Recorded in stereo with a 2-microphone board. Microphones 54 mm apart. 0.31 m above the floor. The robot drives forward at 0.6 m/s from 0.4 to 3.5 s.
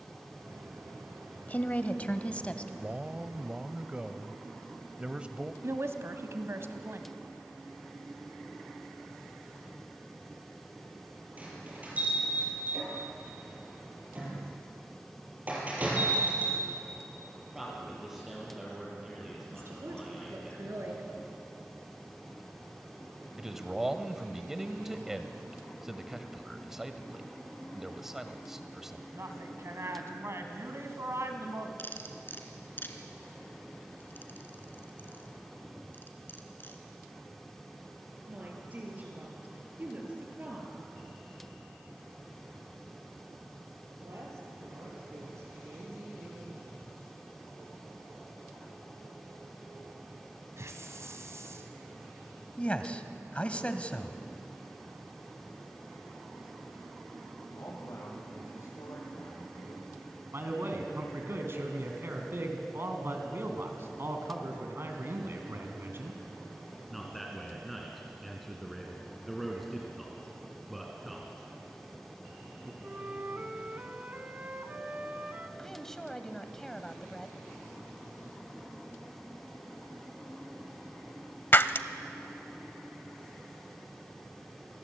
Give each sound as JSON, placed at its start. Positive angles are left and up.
{"t": 1.5, "sound": "a woman speaking", "side_deg": 30, "distance_m": 1.2}
{"t": 2.8, "sound": "a man speaking", "side_deg": -25, "distance_m": 0.9}
{"t": 5.6, "sound": "a woman speaking", "side_deg": -55, "distance_m": 1.7}
{"t": 11.4, "sound": "a bell", "side_deg": -30, "distance_m": 7.5}
{"t": 17.6, "sound": "a man speaking", "side_deg": -5, "distance_m": 6.5}
{"t": 19.5, "sound": "a woman speaking", "side_deg": -55, "distance_m": 5.5}
{"t": 23.4, "sound": "a man speaking", "side_deg": -5, "distance_m": 1.6}
{"t": 29.1, "sound": "a woman speaking", "side_deg": -55, "distance_m": 3.0}
{"t": 31.8, "sound": "cutlery clinking", "side_deg": 40, "distance_m": 2.5}
{"t": 38.3, "sound": "a woman speaking", "side_deg": -30, "distance_m": 6.0}
{"t": 43.9, "sound": "a woman speaking", "side_deg": -60, "distance_m": 8.5}
{"t": 50.6, "sound": "a hiss", "side_deg": -60, "distance_m": 1.9}
{"t": 52.6, "sound": "a man speaking", "side_deg": 25, "distance_m": 1.7}
{"t": 57.5, "sound": "a man speaking", "side_deg": 65, "distance_m": 8.5}
{"t": 60.3, "sound": "a man speaking", "side_deg": -50, "distance_m": 3.5}
{"t": 66.9, "sound": "a man speaking", "side_deg": 0, "distance_m": 3.0}
{"t": 72.8, "sound": "a flute", "side_deg": -30, "distance_m": 1.5}
{"t": 75.6, "sound": "a woman speaking", "side_deg": 5, "distance_m": 1.8}
{"t": 81.5, "sound": "breaking glass", "side_deg": 40, "distance_m": 0.7}